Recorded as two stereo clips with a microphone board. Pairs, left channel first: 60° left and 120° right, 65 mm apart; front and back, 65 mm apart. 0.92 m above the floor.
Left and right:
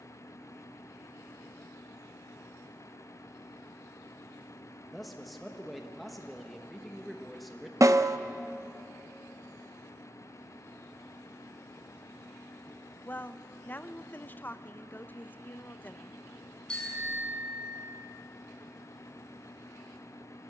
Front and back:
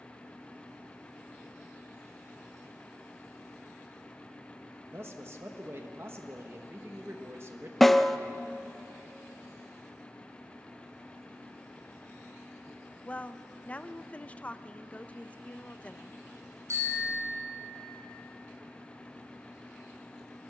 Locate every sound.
4.9 s a man speaking: 150° left, 1.3 m
7.8 s a snare drum: 90° right, 0.6 m
13.1 s a woman speaking: 45° left, 0.6 m
16.7 s a bicycle bell: 135° left, 8.5 m